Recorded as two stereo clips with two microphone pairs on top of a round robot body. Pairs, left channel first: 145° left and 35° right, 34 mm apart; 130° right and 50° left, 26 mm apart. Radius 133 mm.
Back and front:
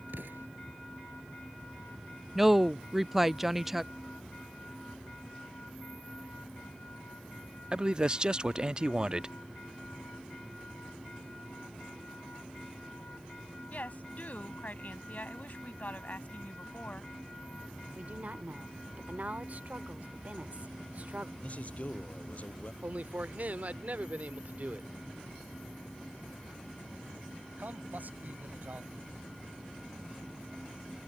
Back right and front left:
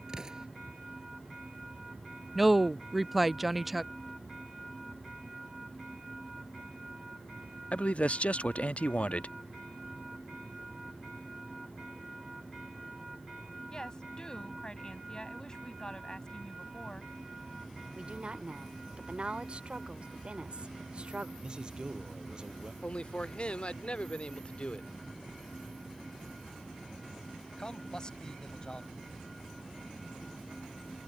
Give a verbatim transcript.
No, replied Johnny Chuck. I believe that's just what Auntie wanted. Yes, do, cried Auntie. I wish we thought of asking you before. We do not know, but the knowledge struggles within us. Struggle. Missus Gilroy was a... Only for him, I'd never been able to do it. Come, musky little John.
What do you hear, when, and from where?
0.1 s an explosion: 10° right
2.4 s a woman speaking: 115° left
7.7 s a man speaking: 115° right
13.7 s a woman speaking: 170° left
17.9 s a woman speaking: 10° left
21.4 s a man speaking: 110° left
22.8 s a man speaking: 80° right
27.6 s a man speaking: 65° right